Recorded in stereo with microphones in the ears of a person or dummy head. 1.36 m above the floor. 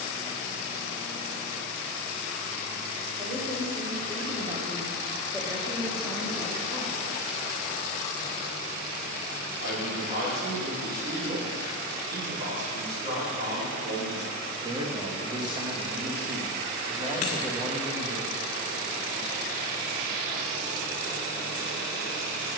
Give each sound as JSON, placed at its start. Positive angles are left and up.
{"t": 3.2, "sound": "a woman speaking", "side_deg": -40, "distance_m": 3.0}
{"t": 9.6, "sound": "a man speaking", "side_deg": -60, "distance_m": 4.5}
{"t": 14.6, "sound": "a man speaking", "side_deg": -20, "distance_m": 1.3}
{"t": 17.2, "sound": "a dropped coin", "side_deg": 45, "distance_m": 1.4}